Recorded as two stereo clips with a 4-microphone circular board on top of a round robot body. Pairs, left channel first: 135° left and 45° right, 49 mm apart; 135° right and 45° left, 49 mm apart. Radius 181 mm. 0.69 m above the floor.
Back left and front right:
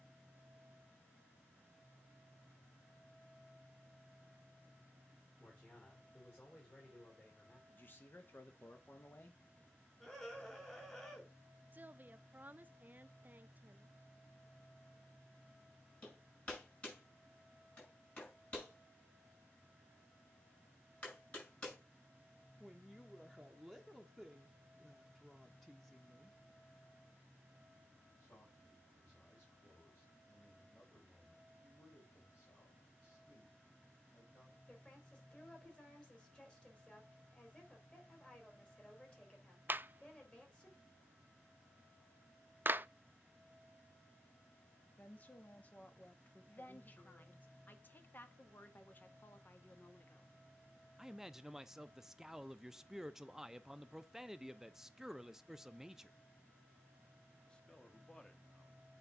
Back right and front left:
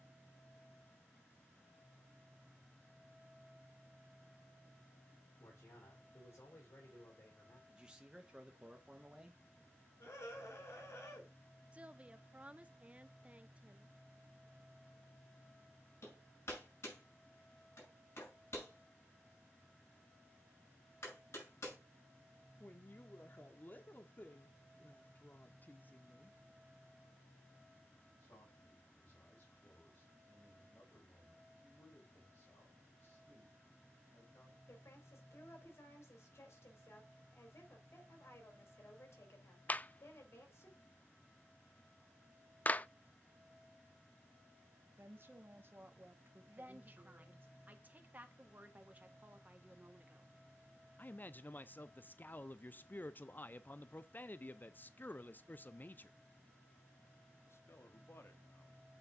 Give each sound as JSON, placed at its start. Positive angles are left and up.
{"t": 5.4, "sound": "a man speaking", "azimuth_deg": -165, "distance_m": 3.5}
{"t": 7.7, "sound": "a man speaking", "azimuth_deg": 110, "distance_m": 1.2}
{"t": 10.0, "sound": "a scream", "azimuth_deg": -150, "distance_m": 3.5}
{"t": 11.7, "sound": "a woman speaking", "azimuth_deg": -10, "distance_m": 0.7}
{"t": 16.0, "sound": "hammering", "azimuth_deg": -165, "distance_m": 5.0}
{"t": 22.6, "sound": "a woman speaking", "azimuth_deg": -140, "distance_m": 1.2}
{"t": 28.2, "sound": "a man speaking", "azimuth_deg": -170, "distance_m": 5.5}
{"t": 34.7, "sound": "a woman speaking", "azimuth_deg": -160, "distance_m": 3.0}
{"t": 39.7, "sound": "a clap", "azimuth_deg": -85, "distance_m": 0.5}
{"t": 45.0, "sound": "a woman speaking", "azimuth_deg": 85, "distance_m": 1.3}
{"t": 46.5, "sound": "a woman speaking", "azimuth_deg": 95, "distance_m": 1.4}
{"t": 51.0, "sound": "a man speaking", "azimuth_deg": -120, "distance_m": 0.6}
{"t": 57.5, "sound": "a man speaking", "azimuth_deg": -155, "distance_m": 1.1}